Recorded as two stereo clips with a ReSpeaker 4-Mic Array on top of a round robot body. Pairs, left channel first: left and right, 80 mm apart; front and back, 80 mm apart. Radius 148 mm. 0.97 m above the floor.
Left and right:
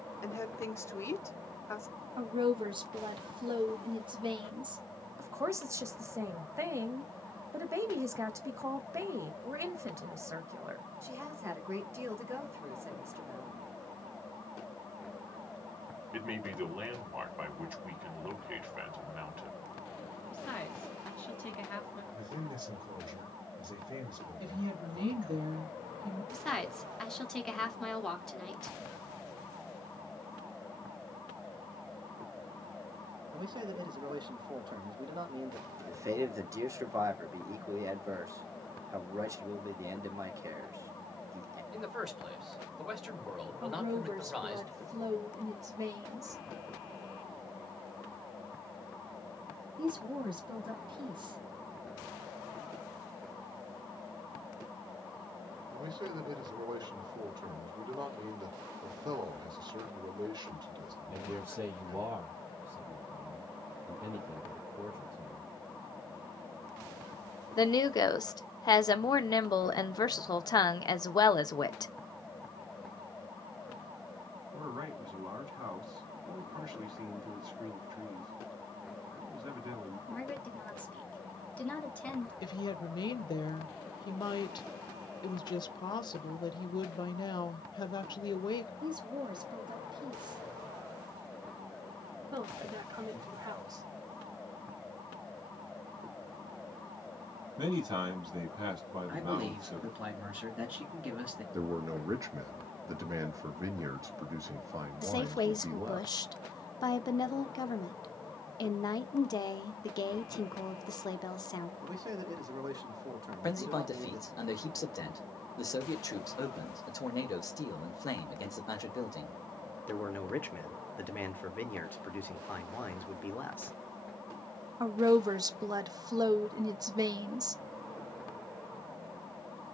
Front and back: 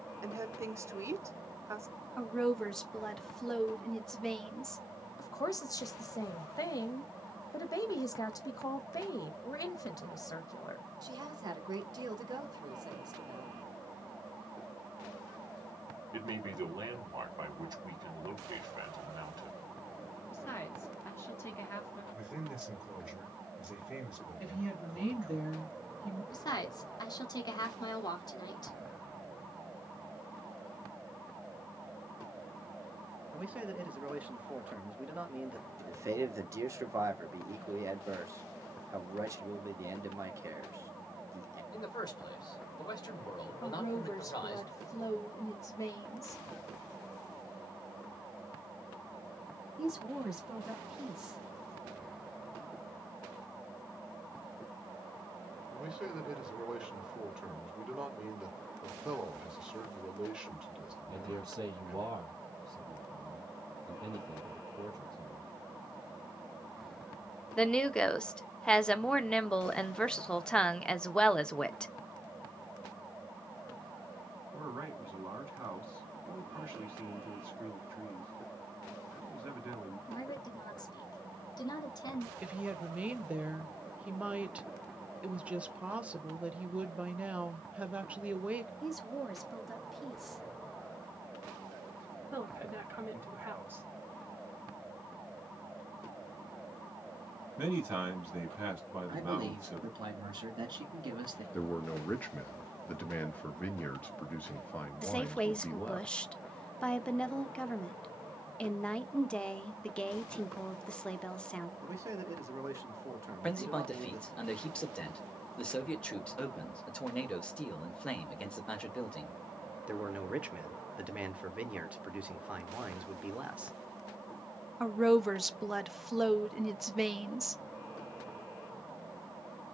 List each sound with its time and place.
0.2 s a woman speaking: 135° left, 0.5 m
2.2 s a woman speaking: 85° right, 0.7 m
5.2 s a woman speaking: 40° right, 0.7 m
11.0 s a woman speaking: 145° right, 0.8 m
16.1 s a man speaking: 160° right, 1.3 m
20.3 s a woman speaking: 30° left, 0.8 m
22.1 s a man speaking: 100° right, 2 m
24.4 s a woman speaking: 85° right, 1.5 m
26.3 s a woman speaking: 5° left, 1.2 m
33.3 s a man speaking: 110° right, 0.8 m
35.8 s a man speaking: 135° right, 0.9 m
41.7 s a man speaking: 5° right, 1.5 m
43.6 s a woman speaking: 50° right, 0.8 m
49.8 s a woman speaking: 105° right, 2 m
55.7 s a man speaking: 100° right, 1.5 m
61.1 s a man speaking: 145° right, 1.9 m
67.6 s a woman speaking: 75° left, 0.6 m
74.5 s a man speaking: 120° right, 2.0 m
80.1 s a woman speaking: 20° left, 1.2 m
82.4 s a woman speaking: 105° left, 0.6 m
88.8 s a woman speaking: 90° right, 1.1 m
92.3 s a woman speaking: 120° right, 1.5 m
97.6 s a man speaking: 120° right, 1.9 m
99.1 s a man speaking: 155° right, 1.5 m
101.5 s a man speaking: 65° right, 0.7 m
105.0 s a woman speaking: 75° left, 0.6 m
111.8 s a man speaking: 130° right, 1.0 m
113.4 s a man speaking: 70° left, 0.9 m
119.9 s a man speaking: 125° left, 0.7 m
124.8 s a woman speaking: 95° right, 0.6 m